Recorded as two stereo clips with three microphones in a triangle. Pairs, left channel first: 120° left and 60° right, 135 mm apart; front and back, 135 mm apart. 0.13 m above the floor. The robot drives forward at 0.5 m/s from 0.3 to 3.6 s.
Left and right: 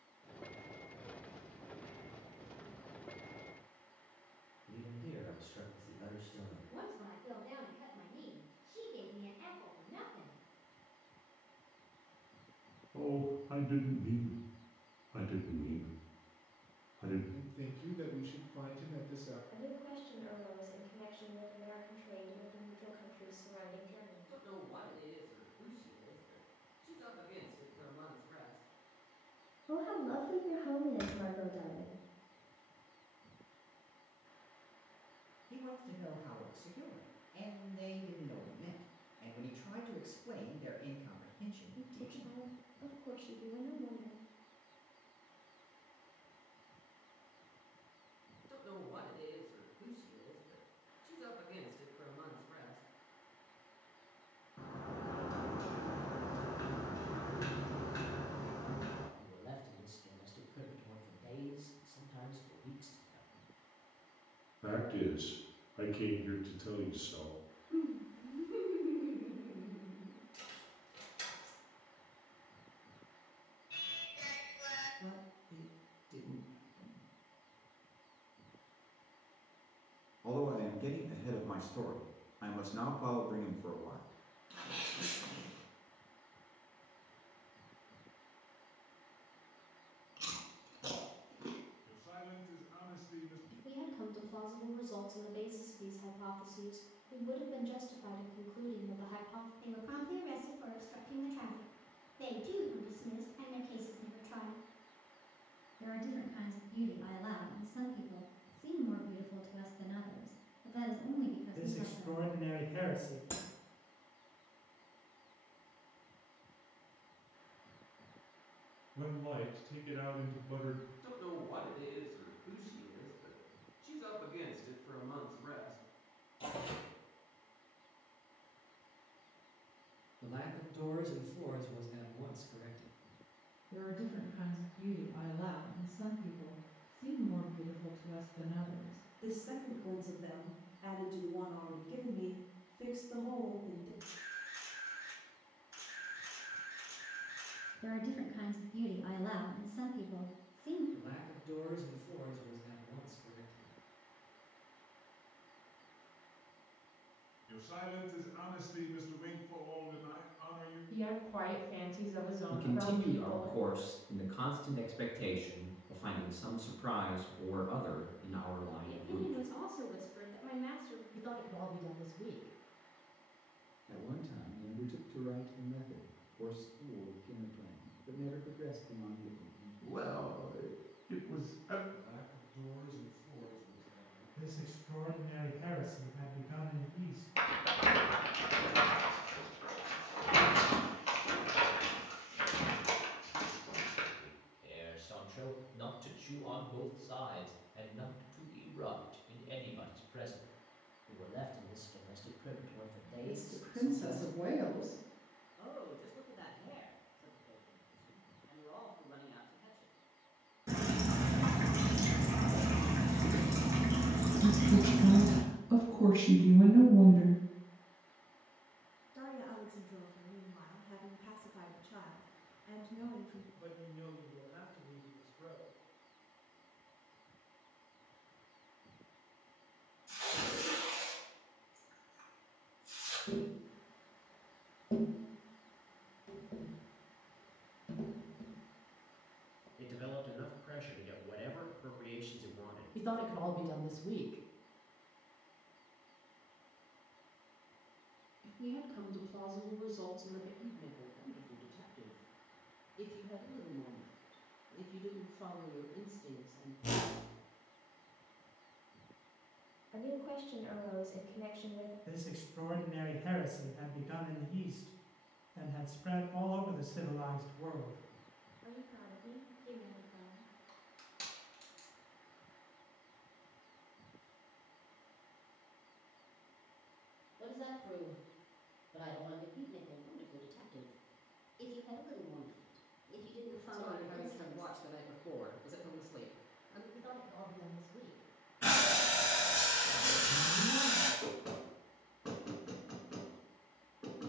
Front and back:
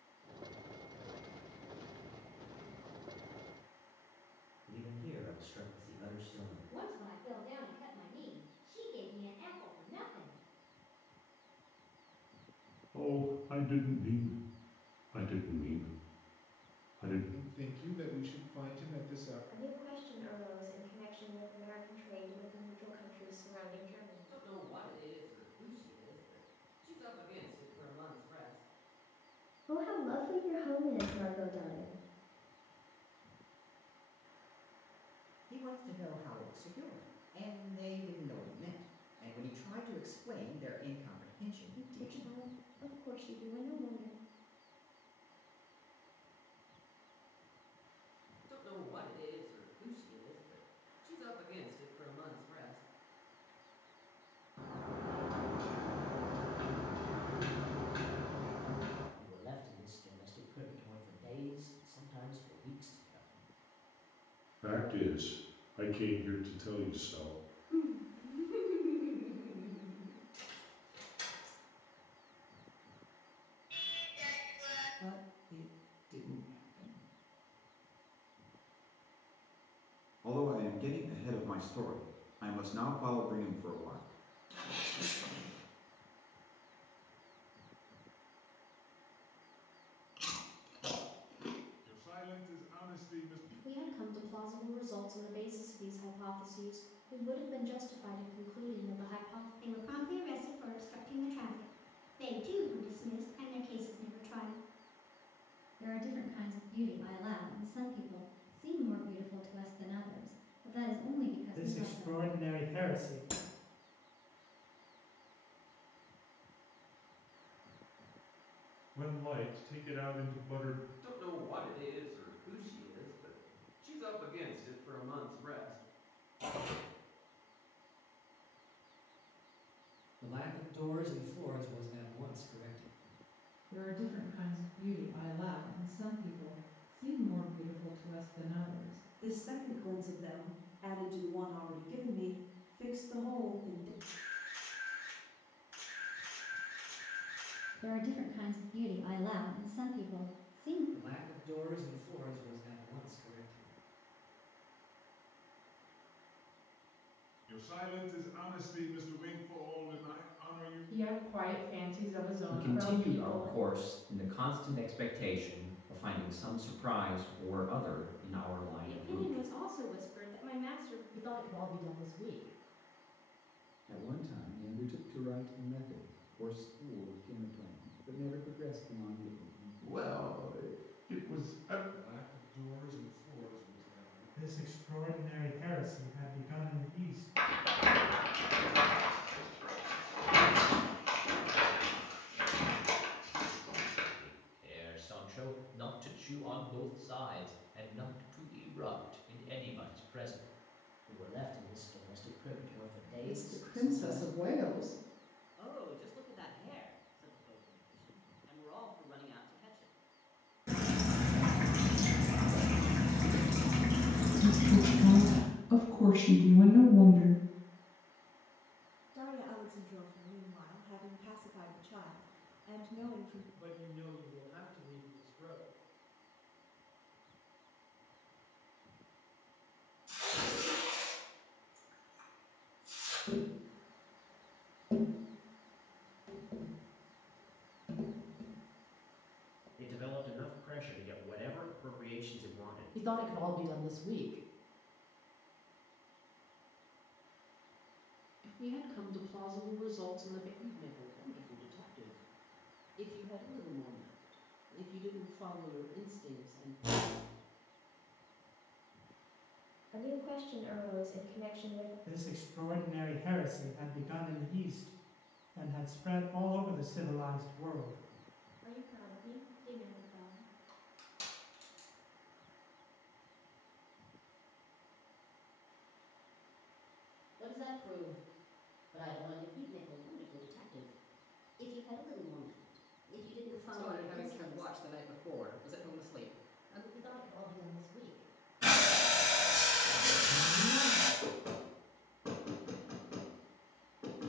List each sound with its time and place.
4.7 s a man speaking: 145° left, 1.6 m
6.7 s a woman speaking: 140° right, 1.7 m
12.9 s a man speaking: 60° right, 1.1 m
17.3 s a man speaking: 110° right, 1.3 m
19.5 s a woman speaking: 115° left, 1.5 m
24.3 s a woman speaking: 155° right, 1.9 m
29.7 s a woman speaking: 75° left, 1.1 m
31.0 s snoring: 15° left, 0.8 m
35.5 s a man speaking: 130° left, 2 m
41.8 s a woman speaking: 60° left, 1.3 m
48.5 s a woman speaking: 15° left, 1.3 m
54.6 s a sliding door: 165° left, 0.6 m
59.2 s a man speaking: 155° left, 1.8 m
64.6 s a man speaking: 145° left, 1.2 m
67.7 s laughter: 40° right, 1.2 m
70.3 s keys jangling: 150° left, 1.7 m
73.7 s singing: 165° left, 0.5 m
75.0 s a woman speaking: 60° right, 1.1 m
80.2 s a man speaking: 140° left, 1.1 m
84.5 s a sneeze: 125° right, 1.1 m
90.2 s chewing: 85° right, 0.6 m
91.8 s a man speaking: 80° left, 1.4 m
93.5 s a woman speaking: 120° left, 1.6 m
99.6 s a woman speaking: 80° right, 1.4 m
105.8 s a woman speaking: 165° left, 1.7 m
111.5 s a man speaking: 60° left, 1.1 m
113.3 s breaking glass: 50° left, 0.8 m
119.0 s a man speaking: 65° right, 1.6 m
121.0 s a woman speaking: 125° left, 1.6 m
126.4 s tearing paper: 170° left, 0.8 m
130.2 s a man speaking: 175° left, 1.7 m
133.7 s a woman speaking: 130° left, 1.8 m
139.2 s a woman speaking: 125° right, 1.7 m
144.0 s a camera shutter: 115° right, 1.2 m
147.8 s a woman speaking: 165° right, 1.3 m
150.9 s a man speaking: 135° left, 1.7 m
157.5 s a man speaking: 75° left, 1.9 m
160.9 s a woman speaking: 160° left, 1.9 m
162.5 s a man speaking: 175° left, 1.9 m
168.8 s a woman speaking: 55° left, 1.6 m
171.1 s a woman speaking: 40° left, 1.7 m
173.9 s a man speaking: 115° right, 1.5 m
179.8 s a man speaking: 175° left, 1.3 m
181.9 s a man speaking: 85° right, 1.9 m
184.4 s a man speaking: 90° right, 2 m
187.4 s a rattle: 150° left, 1.1 m
194.2 s a man speaking: 105° left, 1.5 m
201.1 s a man speaking: 150° left, 1.5 m
203.3 s a woman speaking: 130° right, 1.4 m
205.6 s a man speaking: 85° left, 1.1 m
210.7 s dripping: 120° right, 0.9 m
214.4 s a woman speaking: 25° right, 1.6 m
219.1 s a woman speaking: 165° right, 1.4 m
223.5 s a woman speaking: 105° right, 1.8 m
230.1 s tearing paper: 170° left, 2 m
233.3 s tapping: 120° left, 1.2 m
239.8 s a man speaking: 40° left, 1.2 m
242.9 s a woman speaking: 175° left, 1.1 m
248.4 s a woman speaking: 100° right, 1.4 m
250.6 s a woman speaking: 170° right, 1.4 m
256.8 s a whoosh: 125° left, 0.6 m
259.9 s a woman speaking: 150° left, 2.0 m
262.1 s a man speaking: 145° right, 1.4 m
268.6 s a woman speaking: 130° right, 1.6 m
270.7 s crushing: 155° right, 1.5 m
277.4 s a woman speaking: 140° left, 1.4 m
279.6 s a woman speaking: 45° left, 1.3 m
283.7 s a man speaking: 110° left, 1.1 m
286.9 s a woman speaking: 130° right, 1.9 m
288.6 s breathing: 170° left, 1.4 m
291.2 s knocking: 145° right, 1.5 m